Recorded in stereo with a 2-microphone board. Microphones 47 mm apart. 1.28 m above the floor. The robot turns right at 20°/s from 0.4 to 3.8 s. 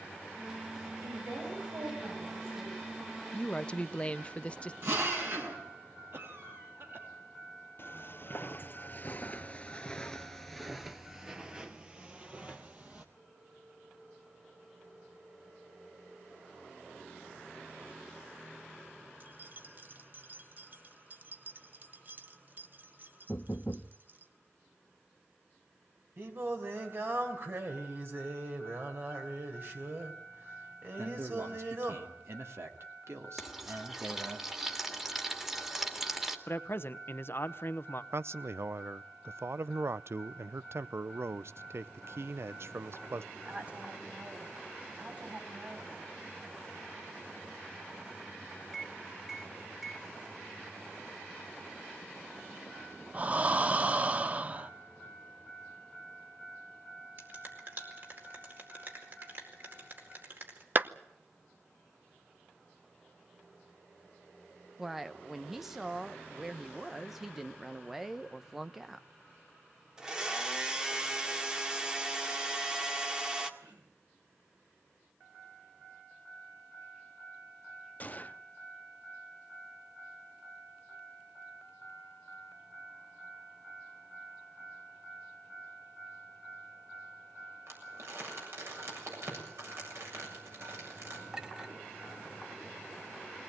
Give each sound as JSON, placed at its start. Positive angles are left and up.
{"t": 1.0, "sound": "a woman speaking", "azimuth_deg": -120, "distance_m": 7.0}
{"t": 3.3, "sound": "a woman speaking", "side_deg": 15, "distance_m": 0.6}
{"t": 4.8, "sound": "a drill", "side_deg": -65, "distance_m": 7.5}
{"t": 6.1, "sound": "a cough", "side_deg": -55, "distance_m": 3.0}
{"t": 7.8, "sound": "footsteps", "side_deg": 45, "distance_m": 2.0}
{"t": 13.2, "sound": "a ringtone", "side_deg": -20, "distance_m": 7.5}
{"t": 19.2, "sound": "keys jangling", "side_deg": -40, "distance_m": 0.9}
{"t": 23.3, "sound": "knocking", "side_deg": 55, "distance_m": 0.6}
{"t": 26.2, "sound": "singing", "side_deg": -50, "distance_m": 3.0}
{"t": 31.0, "sound": "a man speaking", "side_deg": -65, "distance_m": 2.5}
{"t": 33.4, "sound": "frying", "side_deg": -10, "distance_m": 2.0}
{"t": 36.5, "sound": "a man speaking", "side_deg": 55, "distance_m": 1.0}
{"t": 38.1, "sound": "a man speaking", "side_deg": -60, "distance_m": 0.5}
{"t": 43.4, "sound": "a woman speaking", "side_deg": -30, "distance_m": 4.0}
{"t": 48.7, "sound": "a microwave", "side_deg": 0, "distance_m": 1.0}
{"t": 53.1, "sound": "breathing", "side_deg": -30, "distance_m": 0.6}
{"t": 57.2, "sound": "a finger snap", "side_deg": -50, "distance_m": 4.5}
{"t": 60.8, "sound": "a clap", "side_deg": -40, "distance_m": 0.8}
{"t": 64.8, "sound": "a woman speaking", "side_deg": -5, "distance_m": 0.7}
{"t": 70.0, "sound": "a blender", "side_deg": -15, "distance_m": 1.6}
{"t": 73.6, "sound": "throat clearing", "side_deg": -45, "distance_m": 6.0}
{"t": 78.0, "sound": "a gunshot", "side_deg": 35, "distance_m": 0.8}
{"t": 87.7, "sound": "crumpling", "side_deg": -65, "distance_m": 7.5}
{"t": 91.3, "sound": "a clink", "side_deg": -15, "distance_m": 1.5}